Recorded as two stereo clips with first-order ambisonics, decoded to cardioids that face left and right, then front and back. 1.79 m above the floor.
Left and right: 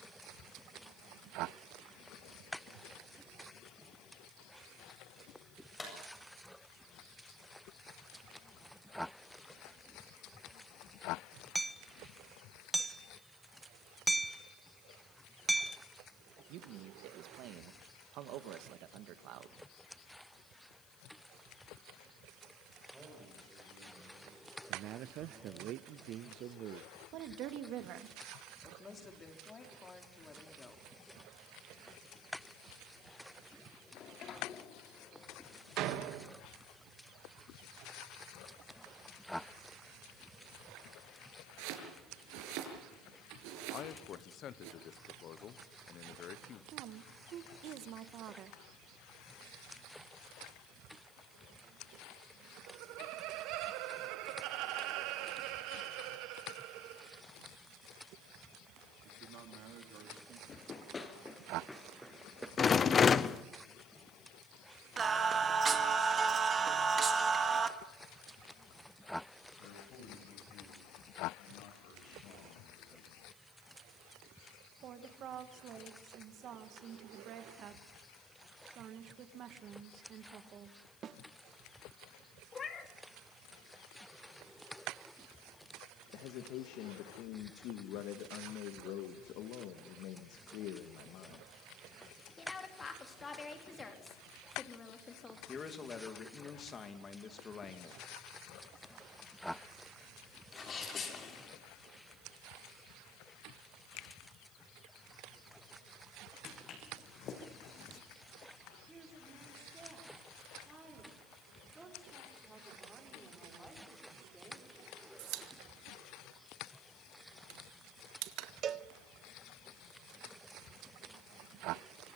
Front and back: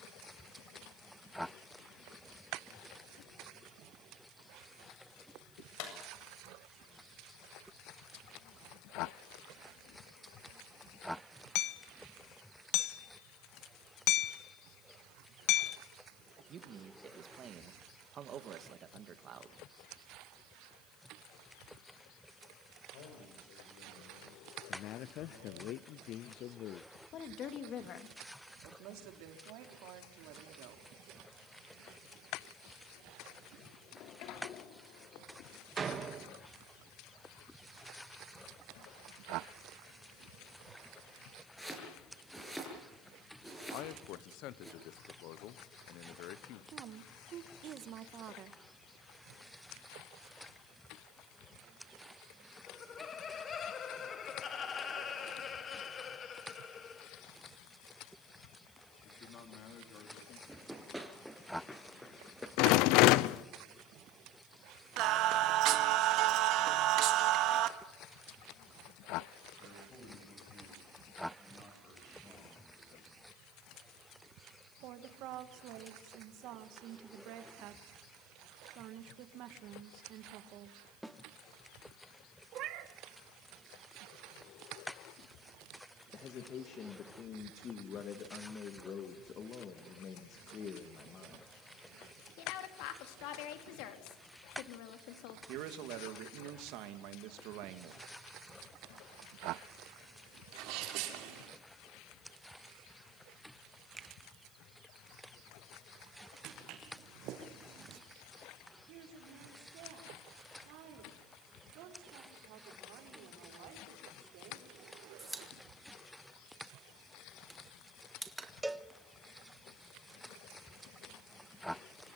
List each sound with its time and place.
5.8 s a clap: 10° left, 8 m
11.6 s hammering: 10° right, 1.3 m
16.5 s a man speaking: 120° right, 2 m
22.9 s a man speaking: 10° right, 8 m
24.7 s a man speaking: 45° right, 0.5 m
27.1 s a woman speaking: 55° right, 2.5 m
28.6 s a woman speaking: 165° left, 3 m
33.9 s a sliding door: 35° left, 3 m
35.8 s a door slam: 115° right, 1.6 m
41.6 s chopping: 90° right, 6.5 m
43.7 s a man speaking: 35° left, 1.2 m
46.7 s a woman speaking: 130° right, 1.5 m
52.7 s laughter: 65° right, 1.5 m
59.0 s a man speaking: 55° right, 4 m
60.5 s running footsteps: 105° left, 1.8 m; by 62.5 s 50° right, 1.7 m
62.6 s a rattle: 20° left, 0.8 m
65.0 s singing: 155° right, 1.6 m
69.6 s a man speaking: 70° left, 8.5 m
74.8 s a woman speaking: 140° right, 2.5 m
81.0 s a snare drum: 100° right, 1.4 m
82.5 s a cat meowing: 155° left, 1.8 m
86.1 s a man speaking: 60° left, 2 m
92.4 s a woman speaking: 15° left, 4 m
95.5 s a man speaking: 160° left, 2.5 m
100.5 s a sneeze: 160° left, 5.5 m
104.0 s a finger snap: 110° left, 1.1 m
106.4 s footsteps: 145° left, 5.5 m
108.9 s a woman speaking: 170° right, 6 m
115.2 s a pop: 95° right, 2 m
118.6 s a cowbell: 100° right, 1.0 m